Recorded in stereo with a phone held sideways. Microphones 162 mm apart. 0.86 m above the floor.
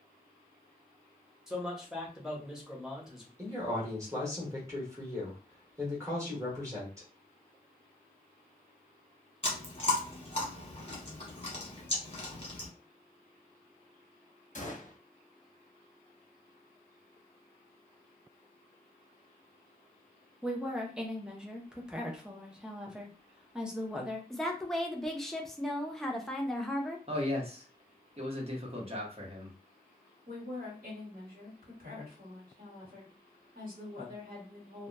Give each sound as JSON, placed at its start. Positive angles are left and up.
{"t": 1.5, "sound": "a man speaking", "side_deg": -5, "distance_m": 0.9}
{"t": 3.4, "sound": "a man speaking", "side_deg": -20, "distance_m": 1.3}
{"t": 9.4, "sound": "chewing", "side_deg": 35, "distance_m": 1.1}
{"t": 14.6, "sound": "a gunshot", "side_deg": 50, "distance_m": 0.6}
{"t": 20.4, "sound": "a woman speaking", "side_deg": -5, "distance_m": 0.6}
{"t": 24.3, "sound": "a woman speaking", "side_deg": 0, "distance_m": 0.5}
{"t": 27.1, "sound": "a man speaking", "side_deg": -40, "distance_m": 0.9}
{"t": 30.3, "sound": "a woman speaking", "side_deg": -60, "distance_m": 1.3}